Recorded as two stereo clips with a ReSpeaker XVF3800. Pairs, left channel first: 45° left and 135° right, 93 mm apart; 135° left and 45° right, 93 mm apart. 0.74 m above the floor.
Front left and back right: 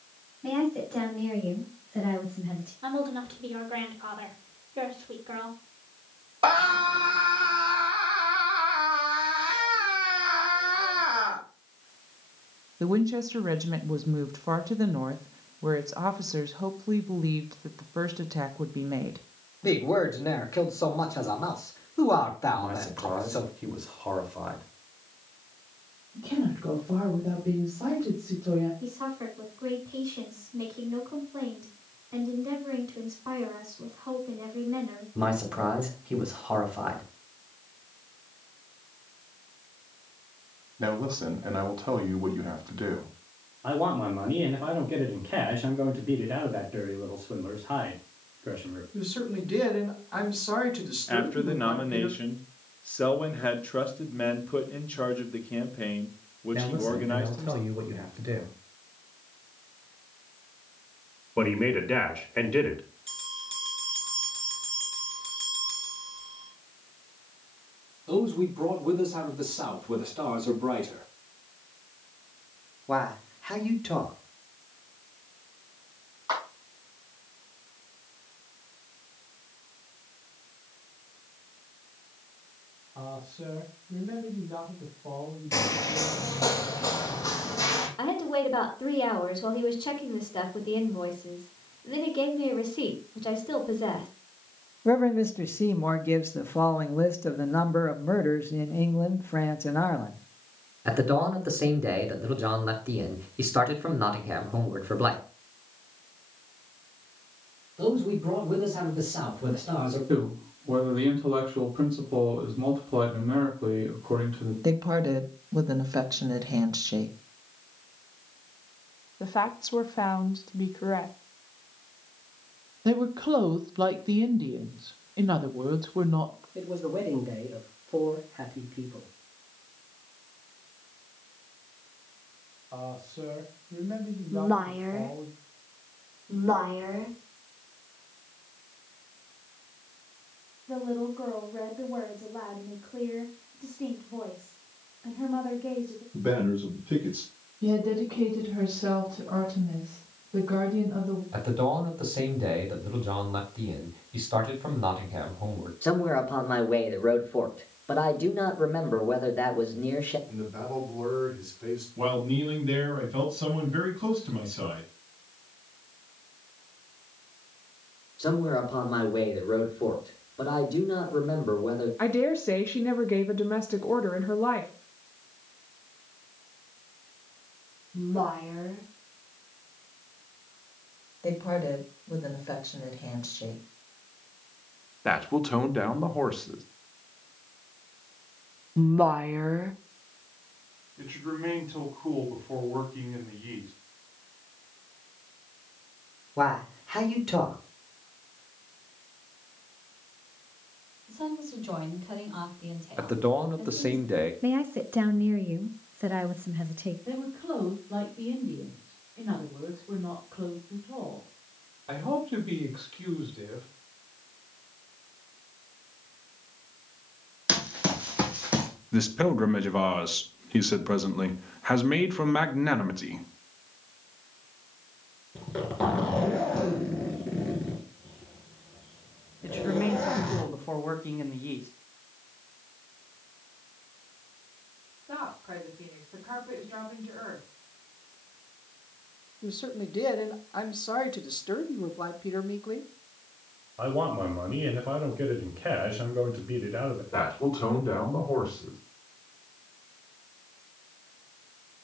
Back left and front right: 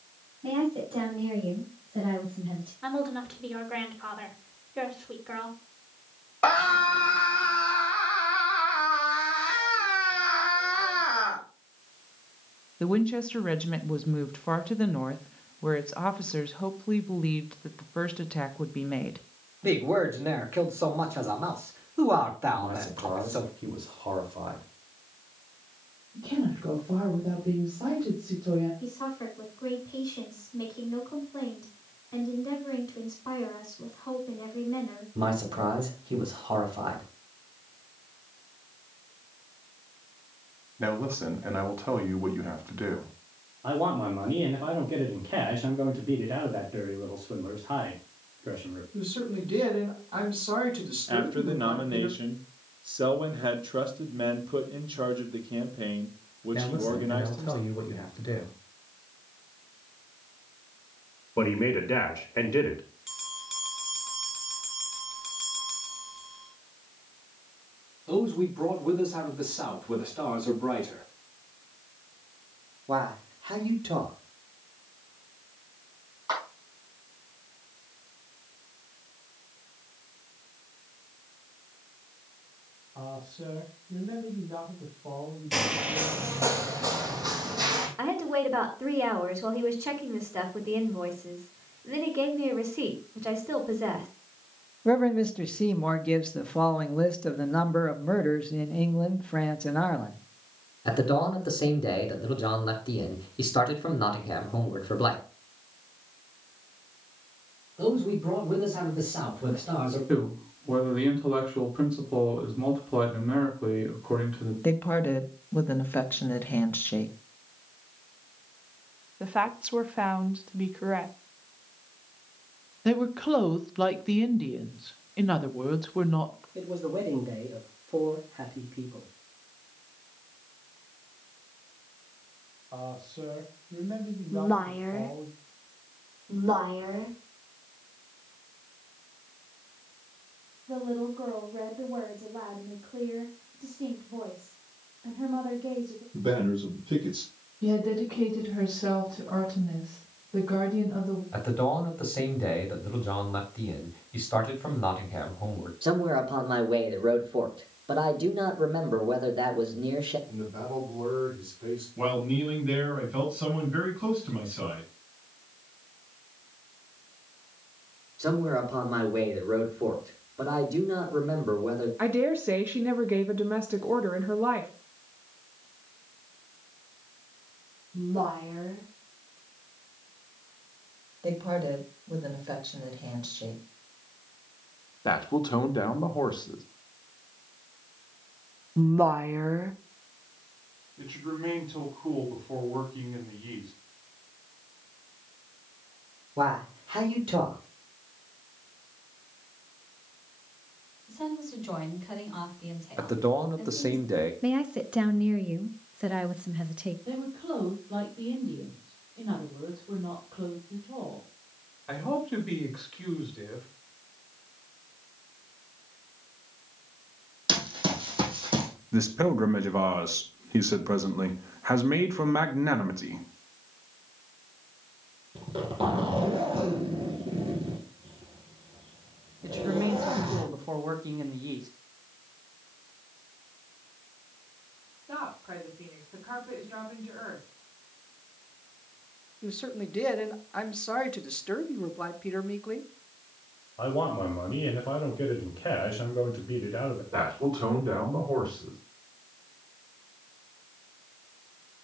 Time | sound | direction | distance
0.4 | a woman speaking | 45° right | 5 m
2.8 | a woman speaking | 130° right | 1.9 m
6.4 | a scream | 150° right | 4 m
12.8 | a woman speaking | 155° right | 0.5 m
19.6 | a man speaking | 5° left | 1.6 m
22.6 | a man speaking | 55° right | 2.5 m
26.1 | a woman speaking | 80° right | 3 m
28.8 | a woman speaking | straight behind | 3 m
35.1 | a man speaking | 60° right | 2.5 m
40.8 | a man speaking | 105° right | 1.2 m
43.6 | a man speaking | 75° right | 1.5 m
48.9 | a man speaking | 50° right | 4.5 m
51.1 | a man speaking | 25° right | 1.1 m
56.5 | a man speaking | straight behind | 3 m
61.4 | a man speaking | 125° left | 1.1 m
63.1 | a bell | 130° right | 2.5 m
68.1 | a man speaking | 120° right | 5 m
72.9 | a man speaking | 40° right | 1.6 m
76.3 | a clap | 95° right | 5 m
83.0 | a man speaking | 95° right | 4.5 m
85.5 | footsteps | 40° left | 0.8 m
88.0 | a woman speaking | 10° left | 1.9 m
94.8 | a man speaking | 70° left | 0.7 m
100.8 | a man speaking | 165° left | 1.8 m
107.8 | a man speaking | 105° right | 3 m
110.1 | a man speaking | 125° right | 1.9 m
114.6 | a woman speaking | 165° right | 0.8 m
119.2 | a woman speaking | 30° left | 0.6 m
122.8 | a woman speaking | 135° right | 0.7 m
126.5 | a man speaking | 85° right | 1.3 m
132.7 | a man speaking | 85° right | 3 m
134.3 | a woman speaking | 175° left | 0.5 m
136.3 | a woman speaking | 80° right | 2 m
140.7 | a woman speaking | 25° right | 1.5 m
146.1 | a man speaking | 65° right | 4.5 m
147.6 | a woman speaking | 100° right | 4.5 m
151.3 | a man speaking | 155° right | 4 m
155.8 | a man speaking | 25° right | 1.4 m
160.3 | a man speaking | 55° right | 5.5 m
162.0 | a man speaking | 120° right | 6 m
168.2 | a man speaking | 5° left | 2.5 m
172.0 | a woman speaking | 5° left | 0.8 m
177.9 | a woman speaking | 50° right | 3.5 m
181.2 | a woman speaking | 10° right | 2.5 m
185.1 | a man speaking | 130° left | 0.8 m
188.8 | a woman speaking | 75° right | 0.5 m
191.0 | a man speaking | 70° right | 5 m
196.4 | a man speaking | 50° right | 2.5 m
201.1 | a woman speaking | 130° right | 5 m
203.0 | a man speaking | 75° right | 0.9 m
204.4 | a woman speaking | 110° right | 0.6 m
207.1 | a woman speaking | 75° right | 3 m
211.9 | a man speaking | 135° right | 3.5 m
217.5 | running footsteps | 60° right | 2 m
218.9 | a man speaking | 40° right | 0.8 m
225.3 | a zipper | 40° right | 2.5 m
229.4 | a man speaking | 15° right | 0.9 m
235.1 | a woman speaking | 95° right | 5.5 m
239.4 | a man speaking | 60° left | 0.9 m
243.8 | a man speaking | 175° left | 1.9 m
247.1 | a man speaking | 10° right | 3 m